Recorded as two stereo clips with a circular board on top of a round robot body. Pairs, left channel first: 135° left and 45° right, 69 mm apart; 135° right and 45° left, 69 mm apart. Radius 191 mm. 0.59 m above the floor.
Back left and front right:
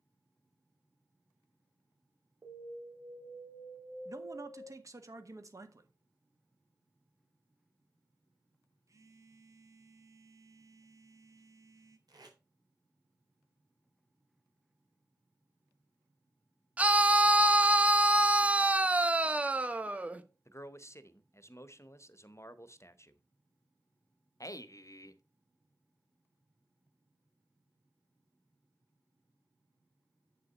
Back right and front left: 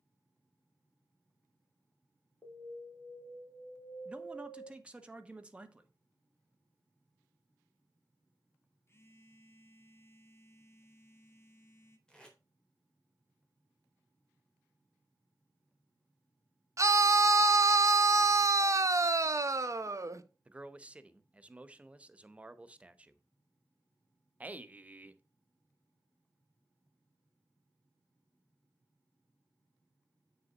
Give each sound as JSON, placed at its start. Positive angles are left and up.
{"t": 2.4, "sound": "an alarm", "azimuth_deg": -100, "distance_m": 3.5}
{"t": 4.0, "sound": "a man speaking", "azimuth_deg": -25, "distance_m": 1.9}
{"t": 8.9, "sound": "a phone buzzing", "azimuth_deg": -80, "distance_m": 1.8}
{"t": 12.1, "sound": "tape being pulled", "azimuth_deg": -55, "distance_m": 4.0}
{"t": 16.8, "sound": "a scream", "azimuth_deg": 20, "distance_m": 1.3}
{"t": 20.4, "sound": "a man speaking", "azimuth_deg": 110, "distance_m": 1.1}
{"t": 24.4, "sound": "a man speaking", "azimuth_deg": 110, "distance_m": 0.9}